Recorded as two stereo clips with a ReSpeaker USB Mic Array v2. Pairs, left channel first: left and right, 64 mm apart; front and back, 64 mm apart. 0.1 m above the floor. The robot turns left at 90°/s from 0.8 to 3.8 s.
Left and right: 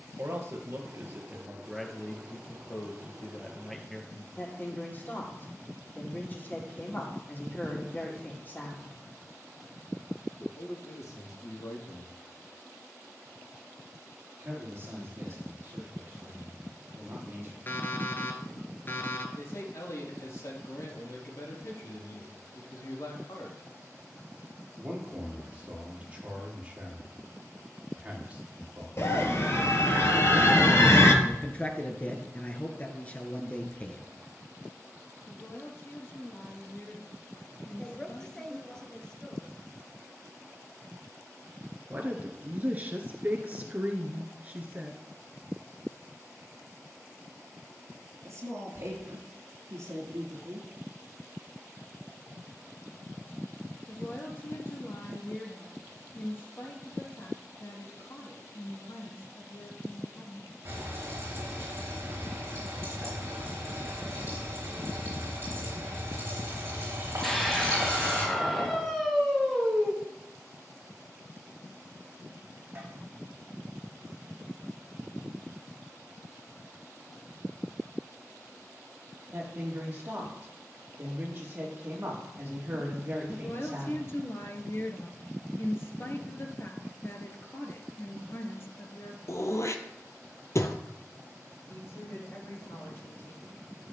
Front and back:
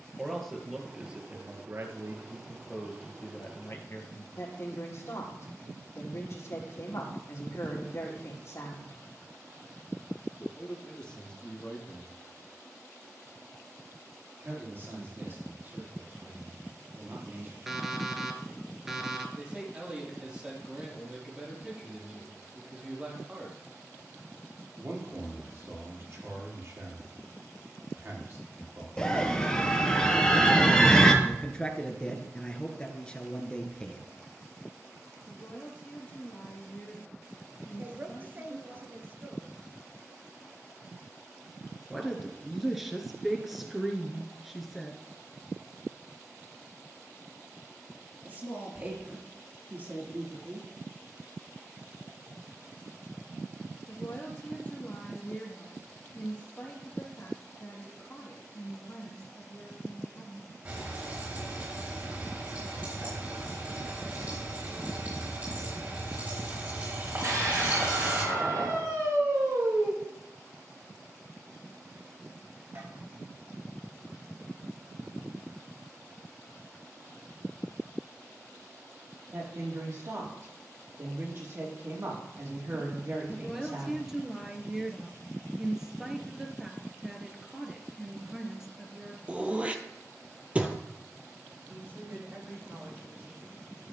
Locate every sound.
0.2 s a man speaking: 90° right, 1.8 m; by 4.3 s straight ahead, 1.8 m
4.4 s a woman speaking: 35° left, 3.5 m
10.4 s a man speaking: 75° left, 4 m
14.4 s a man speaking: 135° right, 4 m
17.7 s an alarm clock: 100° left, 1.0 m
19.4 s a man speaking: 110° left, 3.5 m
24.8 s a man speaking: 150° right, 3 m
29.0 s a scream: 75° left, 1.7 m
31.2 s a man speaking: 55° left, 1.4 m
35.3 s a woman speaking: 50° left, 3 m
37.8 s a woman speaking: 160° left, 1.3 m
41.9 s a woman speaking: 95° right, 1.2 m
48.2 s a woman speaking: 125° right, 4 m
53.9 s a woman speaking: 55° left, 3 m
60.6 s frying: 125° right, 4 m
67.2 s a scream: straight behind, 3 m
72.8 s tapping: 140° right, 4.5 m
79.3 s a woman speaking: 145° right, 4 m
83.3 s a woman speaking: 100° left, 1.5 m
89.3 s throat clearing: 115° left, 1.0 m
91.7 s a woman speaking: 130° left, 5 m